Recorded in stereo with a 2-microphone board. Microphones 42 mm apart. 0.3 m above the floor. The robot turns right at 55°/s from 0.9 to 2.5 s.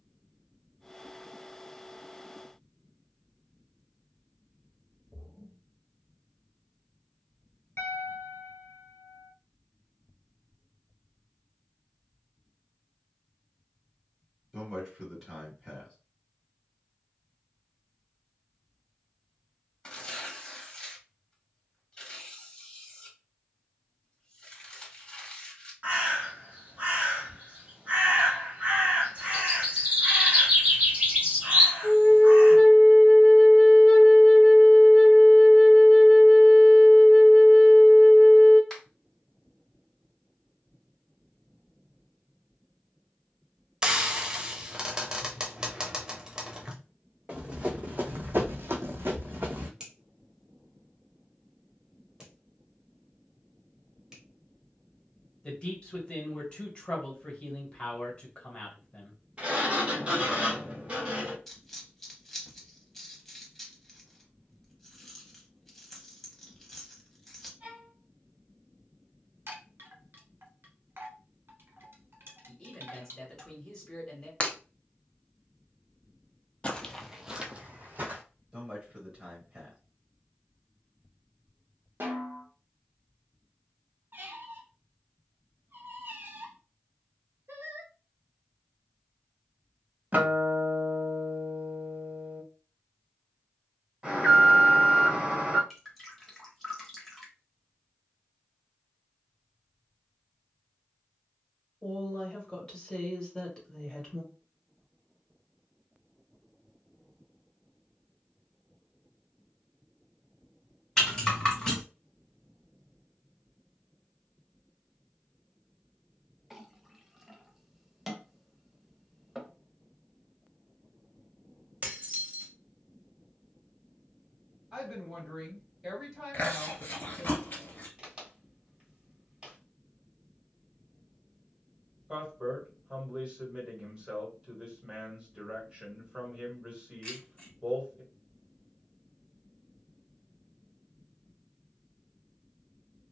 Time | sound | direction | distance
5.1 | a splash | 25° right (ahead or behind) | 0.6 m
7.8 | a piano | 70° left (ahead or behind) | 0.7 m
14.5 | a man speaking | 5° left (ahead or behind) | 2.0 m
19.8 | tearing paper | 20° left (ahead or behind) | 1.3 m
25.8 | a bird | 30° right (ahead or behind) | 2.0 m
31.8 | a flute | 20° left (ahead or behind) | 0.9 m
38.7 | a finger snap | 10° left (ahead or behind) | 1.4 m
43.8 | frying | 20° right (ahead or behind) | 0.5 m
47.3 | running footsteps | 25° right (ahead or behind) | 1.0 m
49.8 | a finger snap | 15° right (ahead or behind) | 1.1 m
55.4 | a man speaking | 25° left (ahead or behind) | 1.2 m
59.4 | a sliding door | 30° right (ahead or behind) | 1.2 m
61.5 | a dropped coin | 10° left (ahead or behind) | 0.7 m
67.6 | a violin | 30° right (ahead or behind) | 0.9 m
69.5 | a chime | 70° right (ahead or behind) | 0.9 m
72.5 | a man speaking | 15° left (ahead or behind) | 1.0 m
74.4 | breaking glass | 30° left (ahead or behind) | 0.6 m
76.6 | footsteps | 30° left (ahead or behind) | 0.5 m
78.5 | a man speaking | 30° right (ahead or behind) | 1.4 m
82.0 | a snare drum | 60° right (ahead or behind) | 0.8 m
84.1 | a squeak | 60° right (ahead or behind) | 0.5 m
87.5 | singing | 75° right (ahead or behind) | 0.8 m
90.1 | a guitar | 45° right (ahead or behind) | 0.6 m
94.0 | an alarm | 20° right (ahead or behind) | 1.6 m
95.7 | dripping | centre (ahead or behind) | 0.9 m
101.8 | a woman speaking | 20° left (ahead or behind) | 1.2 m
111.0 | a rattle | 15° left (ahead or behind) | 1.8 m
116.5 | a clink | 5° right (ahead or behind) | 0.5 m
121.8 | dishes clattering | 40° right (ahead or behind) | 0.7 m
124.7 | a woman speaking | 5° right (ahead or behind) | 1.6 m
126.3 | chewing | 55° left (ahead or behind) | 1.0 m
128.0 | a crack | 25° right (ahead or behind) | 1.9 m
132.1 | a man speaking | 20° right (ahead or behind) | 1.5 m
137.0 | keys jangling | 20° left (ahead or behind) | 1.4 m